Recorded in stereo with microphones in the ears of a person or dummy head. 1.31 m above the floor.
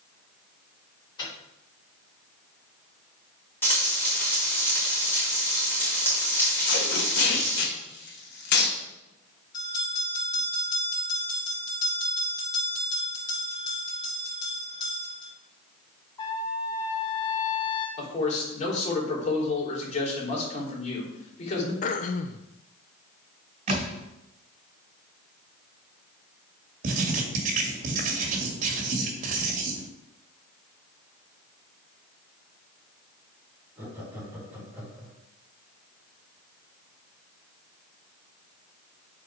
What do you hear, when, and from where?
1.2 s a microwave: 25° left (ahead or behind), 3.5 m
3.6 s frying: 15° left (ahead or behind), 3.5 m
6.6 s tape being pulled: 60° left (ahead or behind), 1.7 m
9.5 s a bell: 25° left (ahead or behind), 3 m
16.2 s a trumpet: 25° left (ahead or behind), 2 m
18.0 s a man speaking: 40° left (ahead or behind), 3.5 m
21.8 s throat clearing: 45° left (ahead or behind), 0.6 m
23.7 s a thud: 40° right (ahead or behind), 2.5 m
26.8 s writing: 50° right (ahead or behind), 1.8 m
33.8 s laughter: 15° right (ahead or behind), 3.5 m